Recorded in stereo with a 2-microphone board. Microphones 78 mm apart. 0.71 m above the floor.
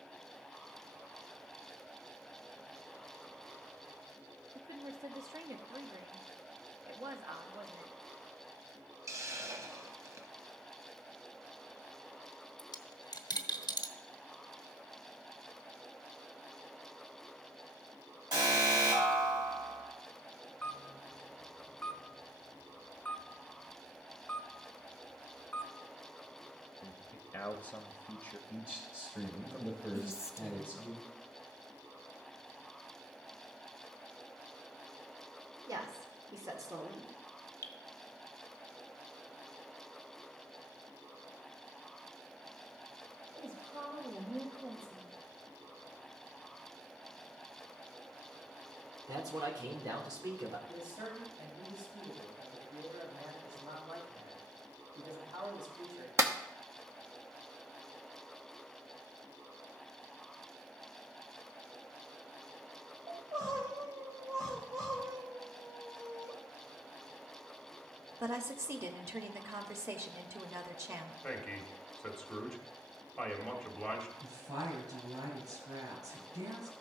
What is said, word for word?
You couldn't have stood the strain at three grand. It was odd, wasn't it? Out on feature each string of the first and it's yes, he said slowly. It is probably a new coincidence. That's what I came down to speak about. It is certain and indisputable that the creator of man is not like man, because a powerless creature. But I succeeded in turning the conversation into another channel. Thank you, said Scrooge. I am much obliged. The fire delighted Scraps. He danced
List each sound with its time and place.
4.5 s a woman speaking: 45° right (ahead or behind), 0.9 m
9.1 s a hiss: 40° right (ahead or behind), 0.7 m
12.6 s a dropped coin: 75° left (ahead or behind), 0.8 m
18.3 s an alarm: 70° right (ahead or behind), 4 m
20.6 s a camera shutter: 25° left (ahead or behind), 0.7 m
26.8 s a man speaking: 25° left (ahead or behind), 0.6 m
28.5 s a man speaking: 15° right (ahead or behind), 3 m
29.9 s a woman speaking: 40° left (ahead or behind), 0.8 m
35.7 s a woman speaking: 55° right (ahead or behind), 1.8 m
37.6 s dripping: 50° left (ahead or behind), 0.8 m
43.4 s a woman speaking: 40° right (ahead or behind), 4.5 m
49.1 s a man speaking: 65° right (ahead or behind), 2.5 m
50.7 s a man speaking: 70° right (ahead or behind), 4 m
56.2 s a clap: 40° right (ahead or behind), 0.9 m
63.1 s crying: 60° right (ahead or behind), 2.5 m
68.2 s a woman speaking: 40° right (ahead or behind), 1.0 m
71.2 s a man speaking: 10° left (ahead or behind), 1.7 m
74.2 s a woman speaking: 65° right (ahead or behind), 5.5 m